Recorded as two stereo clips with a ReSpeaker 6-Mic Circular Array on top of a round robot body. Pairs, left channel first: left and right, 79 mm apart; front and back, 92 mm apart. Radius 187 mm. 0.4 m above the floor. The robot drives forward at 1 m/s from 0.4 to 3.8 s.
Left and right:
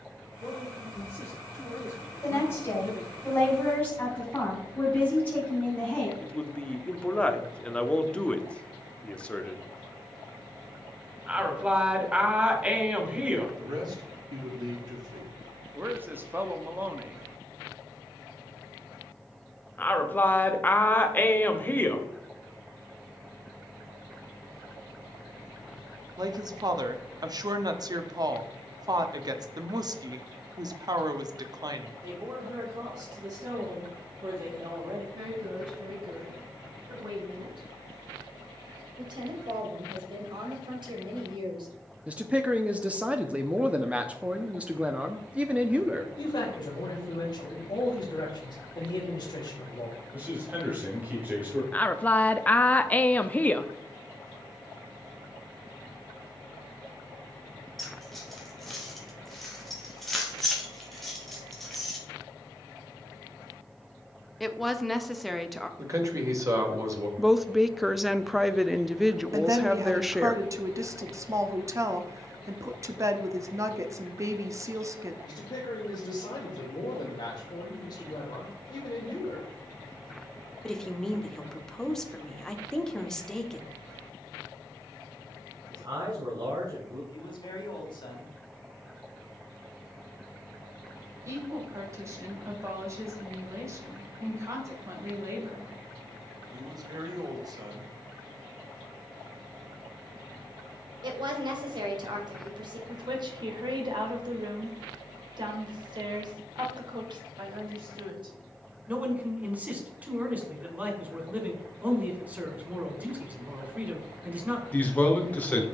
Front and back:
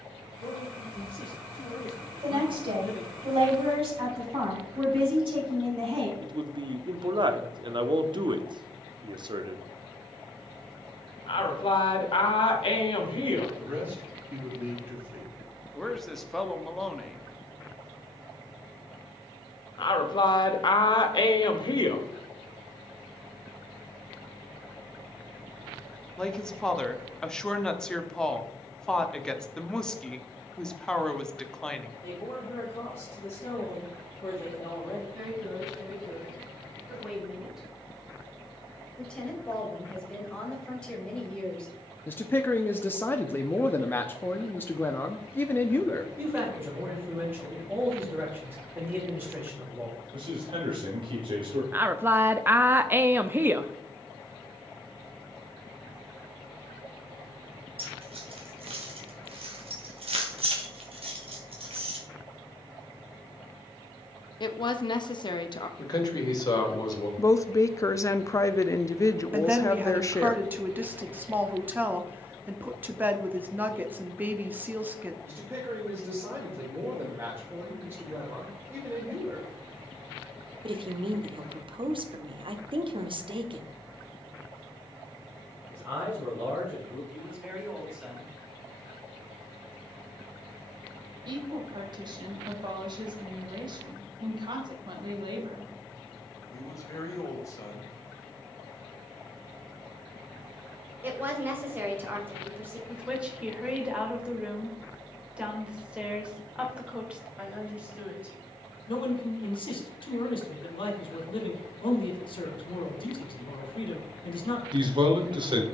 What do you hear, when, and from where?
0.4 s a man speaking: 20° left, 3 m; by 3.2 s 95° left, 1.6 m
2.2 s a woman speaking: 145° left, 3.5 m; by 6.1 s 155° left, 4.5 m
6.2 s a man speaking: 165° left, 1.2 m
11.3 s a woman speaking: 15° right, 2 m
13.6 s a man speaking: 110° right, 5.5 m
15.7 s a man speaking: 85° right, 1.4 m
19.8 s a woman speaking: 25° left, 1.6 m
26.2 s a woman speaking: 80° right, 1.2 m
32.0 s a woman speaking: 60° right, 4.5 m
35.1 s a woman speaking: 95° right, 5 m
39.0 s a woman speaking: 80° right, 3 m
42.1 s a man speaking: 35° right, 1.1 m
46.2 s a man speaking: 110° left, 3 m
50.1 s a man speaking: 160° right, 2.5 m
51.7 s a woman speaking: 140° left, 0.8 m
57.8 s keys jangling: 175° left, 2.5 m
64.4 s a woman speaking: straight ahead, 1.2 m
65.8 s a man speaking: 45° right, 2 m
67.2 s a woman speaking: 5° right, 0.8 m
69.3 s a woman speaking: 120° right, 1.3 m
75.2 s a man speaking: 115° left, 2.5 m
80.6 s a woman speaking: 170° left, 1.4 m
85.7 s a man speaking: 110° right, 3.5 m
87.1 s a man speaking: 105° left, 4 m
91.2 s a woman speaking: 145° right, 2.5 m
96.5 s a man speaking: 55° right, 2.5 m
101.0 s a woman speaking: 110° right, 2.5 m
102.9 s a woman speaking: 105° right, 2.5 m
107.4 s a woman speaking: 105° right, 3.5 m
108.9 s a man speaking: 20° right, 2.5 m
114.7 s a man speaking: 160° left, 2 m